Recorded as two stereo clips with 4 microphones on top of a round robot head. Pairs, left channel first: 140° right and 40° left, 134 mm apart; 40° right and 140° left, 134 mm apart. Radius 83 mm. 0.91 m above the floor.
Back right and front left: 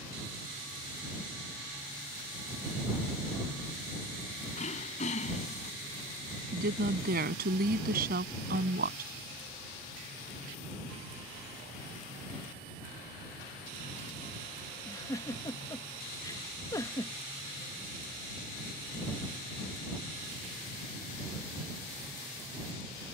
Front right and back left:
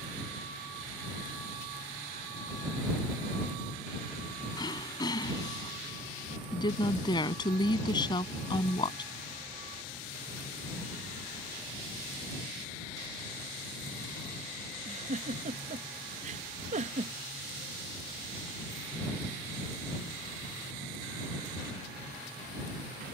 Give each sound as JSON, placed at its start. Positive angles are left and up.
{"t": 4.5, "sound": "throat clearing", "azimuth_deg": -100}
{"t": 6.5, "sound": "a woman speaking", "azimuth_deg": 20}
{"t": 14.8, "sound": "a giggle", "azimuth_deg": 155}